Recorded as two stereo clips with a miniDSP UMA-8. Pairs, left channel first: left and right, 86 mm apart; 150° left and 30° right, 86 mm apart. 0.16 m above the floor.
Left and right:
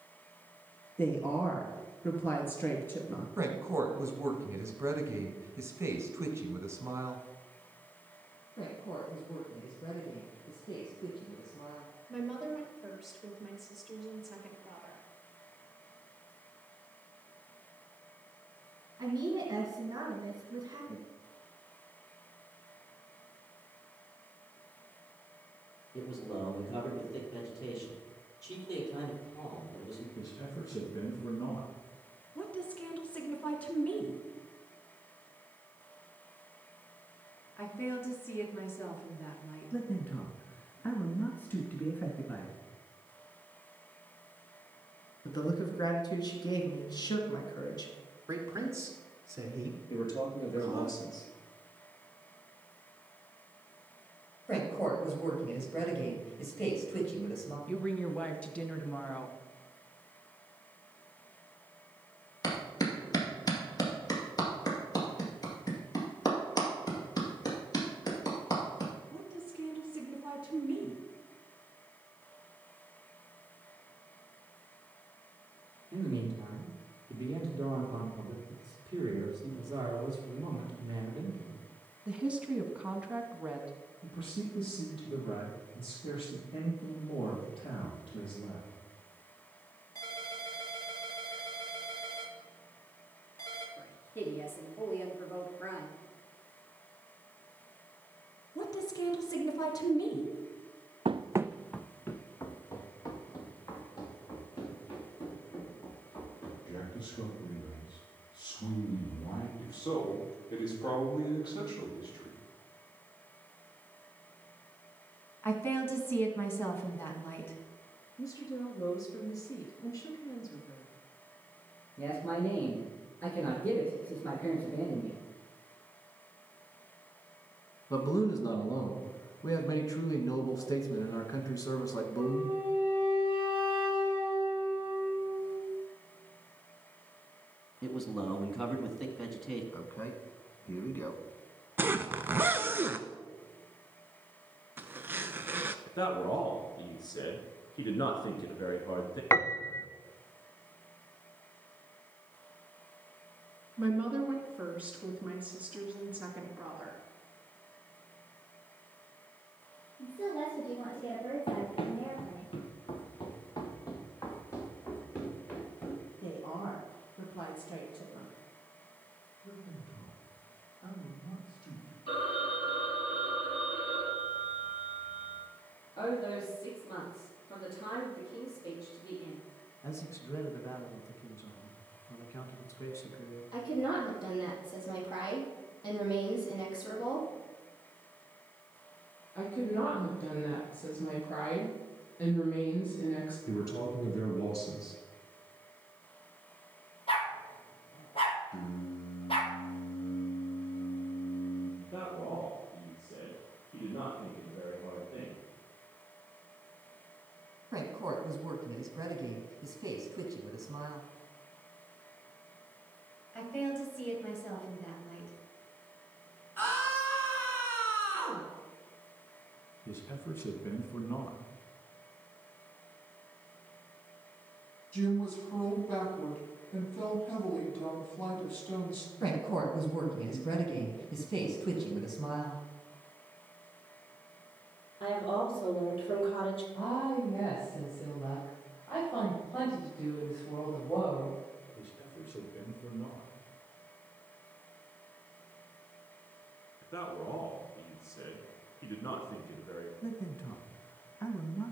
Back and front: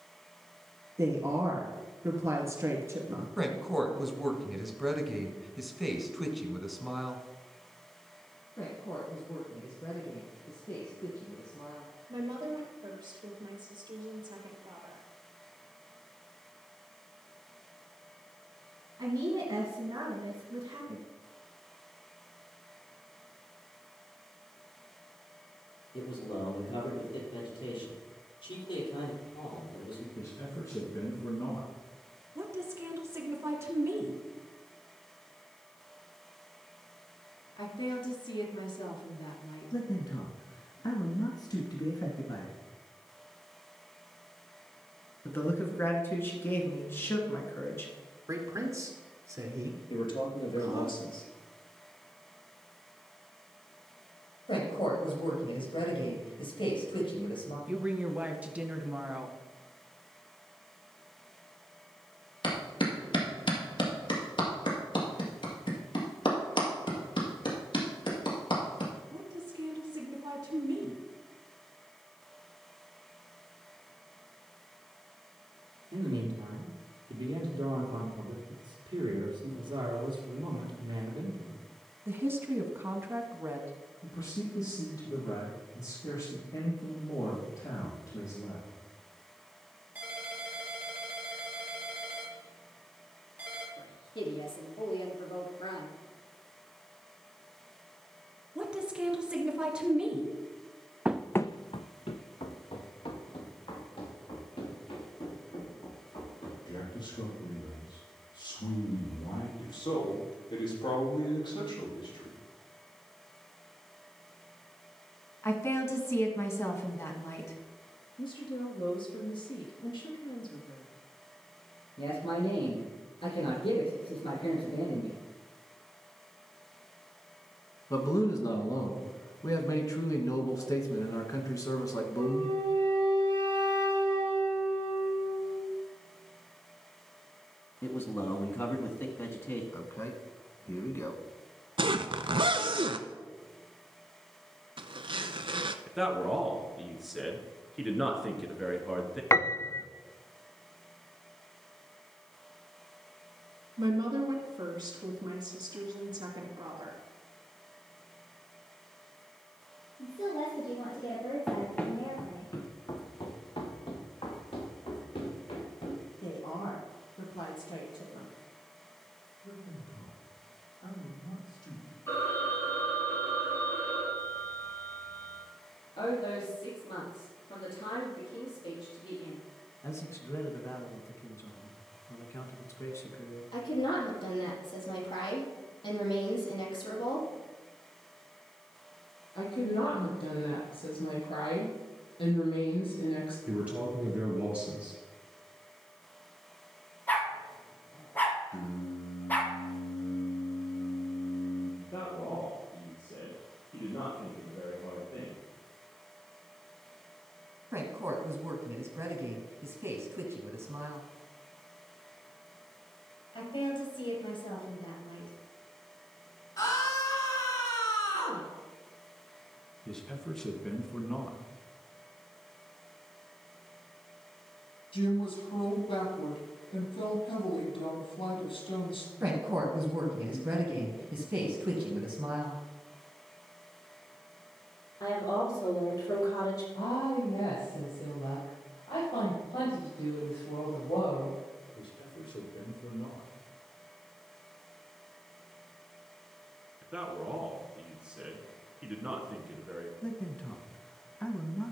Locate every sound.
1.0 s a woman speaking: 25° left, 2.5 m
3.4 s a woman speaking: 120° right, 1.5 m
8.6 s a woman speaking: 105° left, 2 m
12.1 s a woman speaking: straight ahead, 3 m
19.0 s a woman speaking: 60° right, 2.5 m
25.9 s a man speaking: 140° left, 5 m
30.1 s a man speaking: 115° left, 2.0 m
32.4 s a woman speaking: 20° left, 2 m
37.6 s a woman speaking: 150° left, 2.5 m
39.7 s a man speaking: 150° left, 1.5 m
45.2 s a man speaking: 95° left, 2 m
48.3 s a man speaking: 50° right, 1.9 m
49.9 s a man speaking: 135° left, 2.5 m
54.5 s a woman speaking: 155° left, 4 m
57.7 s a woman speaking: 25° left, 1.3 m
62.4 s a clap: 135° left, 2.5 m
69.1 s a woman speaking: 15° right, 2.0 m
75.9 s a man speaking: 40° right, 2.5 m
82.0 s a woman speaking: 30° right, 1.3 m
84.0 s a man speaking: 115° left, 4 m
90.0 s a ringtone: 40° left, 3 m
93.8 s a woman speaking: 150° left, 2 m
98.5 s a woman speaking: 50° left, 2 m
101.0 s running footsteps: 105° right, 0.5 m; by 106.6 s 135° left, 6 m
106.7 s a man speaking: 125° left, 5.5 m
109.6 s a man speaking: 130° left, 4 m
115.4 s a woman speaking: 130° left, 1.7 m
118.2 s a woman speaking: 135° left, 2.5 m
122.0 s a man speaking: 160° left, 6 m
127.9 s a man speaking: 120° left, 1.8 m
132.2 s a flute: 125° left, 5 m
137.8 s a man speaking: 175° left, 1.3 m
139.7 s a man speaking: 130° left, 1.2 m
141.8 s a zipper: 25° right, 0.6 m
145.9 s a man speaking: 60° left, 1.9 m
149.3 s a piano: 125° left, 0.5 m
153.8 s a woman speaking: 20° right, 2.5 m
160.0 s a woman speaking: 120° left, 4.5 m
161.5 s running footsteps: 70° left, 1.7 m; by 166.0 s 160° left, 3.5 m
166.2 s a woman speaking: 125° left, 4 m
169.4 s a man speaking: 125° left, 5.5 m
172.1 s a phone ringing: 90° left, 3 m
176.0 s a woman speaking: 135° left, 4.5 m
179.8 s a man speaking: 120° left, 1.7 m
183.5 s a woman speaking: 130° left, 4.5 m
189.3 s a woman speaking: 160° left, 5.5 m
193.5 s a man speaking: 45° left, 3.5 m
197.1 s a dog barking: 80° left, 2 m
198.5 s singing: 105° left, 1.8 m
201.8 s a man speaking: 110° left, 3.5 m
207.7 s a woman speaking: 70° right, 2 m
213.3 s a woman speaking: 160° left, 4 m
216.6 s a scream: 150° left, 2 m
219.8 s a man speaking: 70° left, 1.4 m
224.9 s a woman speaking: 155° left, 4.5 m
229.2 s a woman speaking: 40° left, 3.5 m
235.0 s a woman speaking: 110° left, 4 m
236.7 s a woman speaking: 150° left, 5 m
241.8 s a man speaking: 150° left, 3 m
246.8 s a man speaking: 45° left, 2 m
250.0 s a man speaking: 90° left, 1.4 m